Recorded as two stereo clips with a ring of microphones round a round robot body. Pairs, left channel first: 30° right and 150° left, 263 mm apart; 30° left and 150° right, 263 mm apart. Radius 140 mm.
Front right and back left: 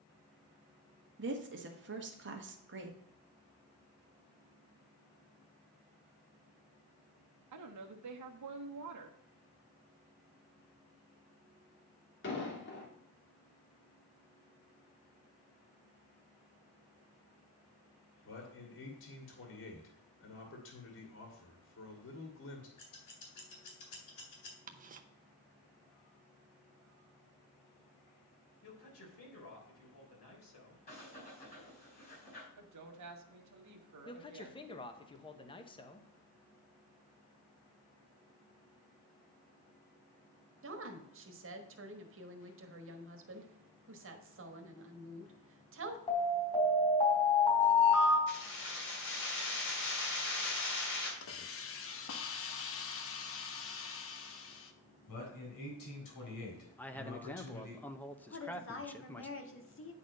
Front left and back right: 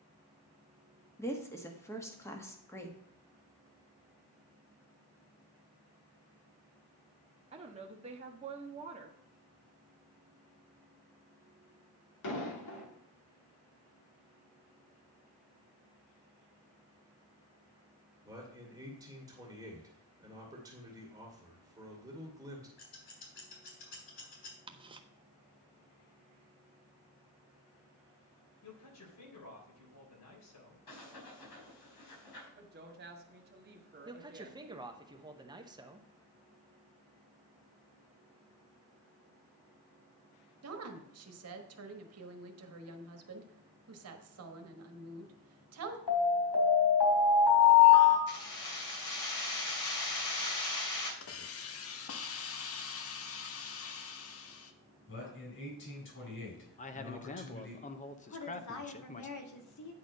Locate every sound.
1.2 s a woman speaking: 110° left, 1.5 m
7.5 s a woman speaking: 145° left, 1.1 m
12.2 s an explosion: 20° left, 2 m
18.2 s a man speaking: 75° right, 1.8 m
22.8 s scissors: 15° right, 3.5 m
24.7 s ticking: 160° left, 0.8 m
28.6 s a man speaking: 5° left, 4 m
30.9 s breathing: 25° left, 5.5 m
32.6 s a woman speaking: 160° left, 1.5 m
34.0 s a man speaking: 85° right, 0.9 m
40.6 s a woman speaking: 175° right, 1.3 m
46.1 s an alarm: 40° left, 3.5 m
48.3 s keys jangling: 15° left, 2.5 m
51.2 s a hiss: straight ahead, 0.9 m
55.1 s a man speaking: 15° right, 4 m
56.8 s a man speaking: 45° left, 0.8 m
58.3 s a woman speaking: 10° left, 1.5 m